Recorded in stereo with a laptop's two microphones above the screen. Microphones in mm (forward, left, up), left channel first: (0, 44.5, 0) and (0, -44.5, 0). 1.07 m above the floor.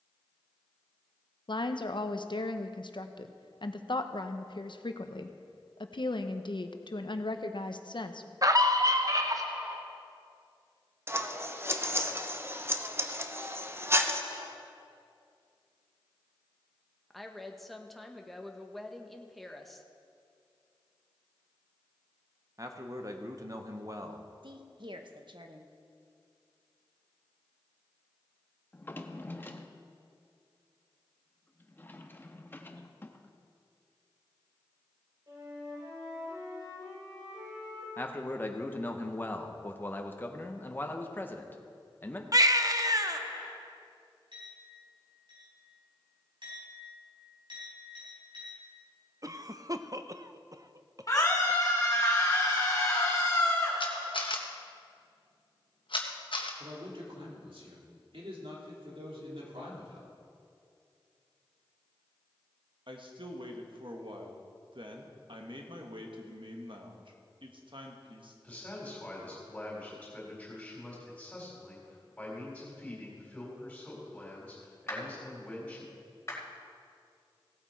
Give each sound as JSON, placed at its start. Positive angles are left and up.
{"t": 1.5, "sound": "a woman speaking", "side_deg": 60, "distance_m": 0.7}
{"t": 8.4, "sound": "a scream", "side_deg": -40, "distance_m": 0.6}
{"t": 11.1, "sound": "scissors", "side_deg": -30, "distance_m": 0.8}
{"t": 17.1, "sound": "a woman speaking", "side_deg": 0, "distance_m": 1.2}
{"t": 22.6, "sound": "a man speaking", "side_deg": -40, "distance_m": 0.9}
{"t": 24.4, "sound": "a woman speaking", "side_deg": -60, "distance_m": 0.9}
{"t": 28.7, "sound": "a drawer", "side_deg": 25, "distance_m": 0.6}
{"t": 35.3, "sound": "a flute", "side_deg": -50, "distance_m": 4.0}
{"t": 38.0, "sound": "a man speaking", "side_deg": 20, "distance_m": 1.2}
{"t": 42.3, "sound": "a baby crying", "side_deg": -45, "distance_m": 0.6}
{"t": 44.3, "sound": "a clink", "side_deg": -70, "distance_m": 5.5}
{"t": 49.2, "sound": "a cough", "side_deg": -40, "distance_m": 0.6}
{"t": 51.1, "sound": "a scream", "side_deg": 35, "distance_m": 2.5}
{"t": 53.8, "sound": "a camera shutter", "side_deg": 70, "distance_m": 1.1}
{"t": 56.6, "sound": "a man speaking", "side_deg": -80, "distance_m": 2.5}
{"t": 62.9, "sound": "a man speaking", "side_deg": -65, "distance_m": 1.3}
{"t": 68.4, "sound": "a man speaking", "side_deg": 15, "distance_m": 3.5}
{"t": 74.9, "sound": "a clap", "side_deg": 30, "distance_m": 4.0}